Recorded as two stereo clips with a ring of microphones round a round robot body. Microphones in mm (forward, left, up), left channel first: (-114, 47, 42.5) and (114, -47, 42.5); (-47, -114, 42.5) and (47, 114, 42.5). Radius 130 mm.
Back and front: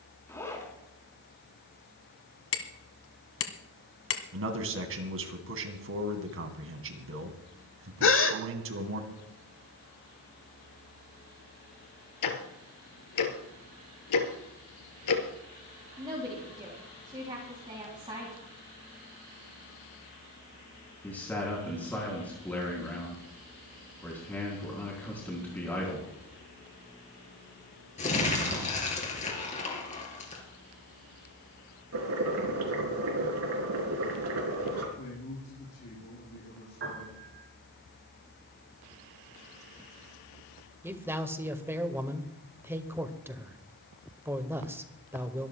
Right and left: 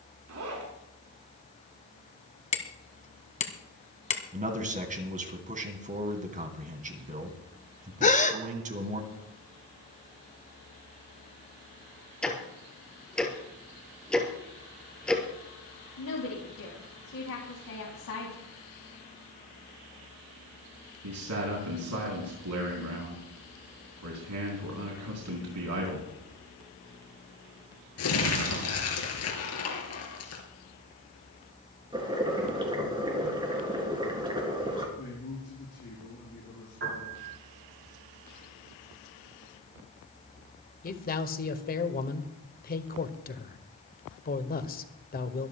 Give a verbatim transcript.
Another section was for pushing forward the comprehension bill and going to a more Nobody would do it, so you'd have to stay outside. He sat up in silence, glaring around, where his hands were unaccustomed to be idle. If thou see a fair woman, take court to her, for thus thou wilt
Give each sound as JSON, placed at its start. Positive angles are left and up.
{"t": 0.3, "sound": "a zipper", "azimuth_deg": 80, "distance_m": 4.0}
{"t": 2.5, "sound": "hammering", "azimuth_deg": -175, "distance_m": 1.7}
{"t": 4.3, "sound": "a man speaking", "azimuth_deg": 10, "distance_m": 2.5}
{"t": 8.0, "sound": "a gasp", "azimuth_deg": -170, "distance_m": 0.9}
{"t": 12.2, "sound": "ticking", "azimuth_deg": 160, "distance_m": 2.0}
{"t": 16.0, "sound": "a woman speaking", "azimuth_deg": -95, "distance_m": 3.5}
{"t": 21.0, "sound": "a man speaking", "azimuth_deg": 75, "distance_m": 3.5}
{"t": 28.0, "sound": "crumpling", "azimuth_deg": -140, "distance_m": 3.5}
{"t": 31.9, "sound": "boiling", "azimuth_deg": -5, "distance_m": 4.0}
{"t": 35.0, "sound": "a man speaking", "azimuth_deg": -155, "distance_m": 6.0}
{"t": 36.8, "sound": "a piano", "azimuth_deg": 20, "distance_m": 9.5}
{"t": 40.8, "sound": "a man speaking", "azimuth_deg": -95, "distance_m": 1.3}